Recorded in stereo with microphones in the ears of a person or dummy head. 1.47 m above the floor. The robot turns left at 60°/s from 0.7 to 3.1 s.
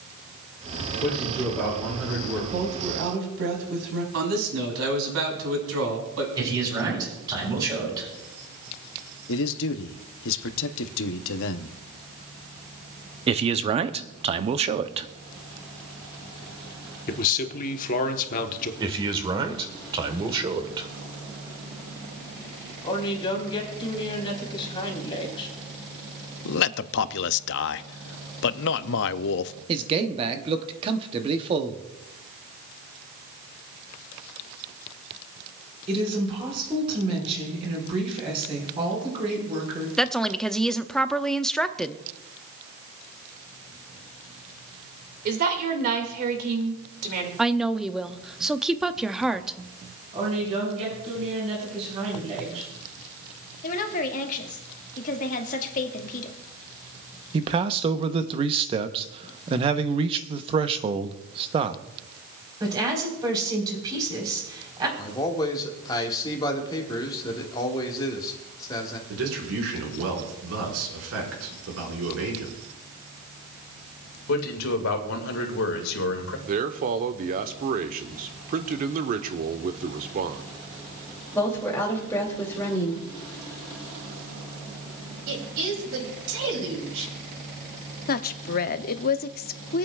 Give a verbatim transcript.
Pushing to about one hundred words. Both were out of breath with... Re- On this note, I was about to withdraw, but... If he is right, time will show it. It is duty, his protective duty to them. If he is right, time will show it. It was simply Florence Mountjoy. If he is right, time will show it. Only don't get too near Nethicus' hind legs. Let the populace die, but not my wolf. His game bag looked comfortably full. It is impossible to mention in a brief essay all the great workers... That's only because he isn't properly instructed. Is that your knife, Harry King? Demanded. I know he will, so keep up your heart. Only don't get too near Nethicus' hind legs. They were not very anxious, because they had such faith in Peter. He passed over the three steps, and having reached the threshold, stopped. But as it burst into pieces... I've always, I see by the papers that it always is. Says that. The distribution of wealth thus affects the value of agent. Put into about one hundred words your impression. There followed the aspirations, printed in the ritual with the response. Both were out of breath with running. It is the deluge. Such bread, it was exquisite.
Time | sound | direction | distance
1.0 | a man speaking | 55° left | 8 m
2.5 | a woman speaking | 40° right | 5 m
4.1 | a man speaking | 85° right | 5.5 m
6.3 | a man speaking | 25° right (ahead or behind) | 7 m
9.3 | a man speaking | 75° left (ahead or behind) | 0.9 m
13.3 | a man speaking | 35° right (ahead or behind) | 0.7 m
17.1 | a man speaking | 45° left (ahead or behind) | 1.2 m
18.8 | a man speaking | 25° right (ahead or behind) | 1.4 m
22.8 | a woman speaking | 25° left (ahead or behind) | 3 m
26.4 | a man speaking | 65° left (ahead or behind) | 0.5 m
29.7 | a man speaking | 30° right (ahead or behind) | 0.9 m
35.9 | a woman speaking | 30° right (ahead or behind) | 5.5 m
40.0 | a woman speaking | 5° left (ahead or behind) | 0.6 m
45.2 | a woman speaking | 50° right (ahead or behind) | 2.5 m
47.4 | a woman speaking | centre (ahead or behind) | 0.6 m
50.1 | a woman speaking | 35° right (ahead or behind) | 6.5 m
53.6 | a woman speaking | 45° left (ahead or behind) | 1.5 m
57.3 | a man speaking | 30° right (ahead or behind) | 0.9 m
62.6 | a woman speaking | 25° right (ahead or behind) | 4 m
65.0 | a man speaking | 25° left (ahead or behind) | 1.8 m
69.1 | a man speaking | 80° right | 5 m
74.3 | a man speaking | 80° left | 2.5 m
76.5 | a man speaking | 45° right (ahead or behind) | 1.0 m
81.3 | a woman speaking | 15° left (ahead or behind) | 2.5 m
85.3 | a woman speaking | 80° right | 4.5 m
88.1 | a woman speaking | 50° left (ahead or behind) | 0.7 m